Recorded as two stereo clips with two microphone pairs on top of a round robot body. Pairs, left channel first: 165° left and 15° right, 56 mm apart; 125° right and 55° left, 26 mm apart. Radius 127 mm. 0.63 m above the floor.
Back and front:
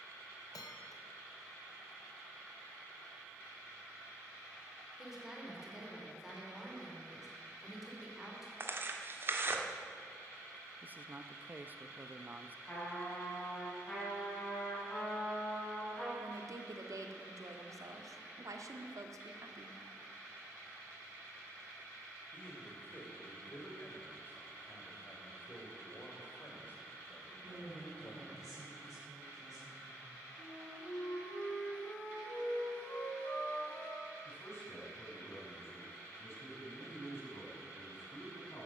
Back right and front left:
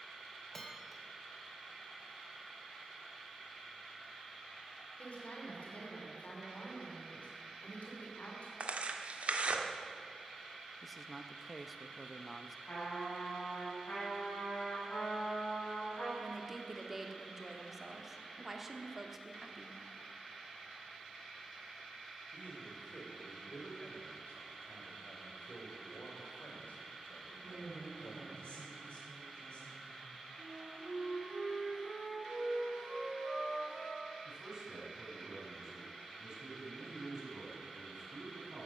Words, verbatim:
He was glad enough to get away without alarming him, and he took me out. This is not the case with other nuns. When they do get a day to enjoy themselves, why shouldn't folks be happy? Even the kids were little enemies, kind of having killed warm friends. The first step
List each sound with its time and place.
0.5 s a bell: 155° left, 1.6 m
5.0 s a woman speaking: 95° right, 3.5 m
8.6 s tearing paper: 35° left, 1.6 m
10.8 s a man speaking: 20° right, 0.7 m
12.7 s a trumpet: 120° right, 7 m
16.2 s a woman speaking: 20° right, 1.6 m
22.3 s a man speaking: 135° right, 3.5 m
27.4 s a woman speaking: 95° right, 6.5 m
30.4 s a flute: 110° left, 6 m
34.2 s a man speaking: 120° left, 5.5 m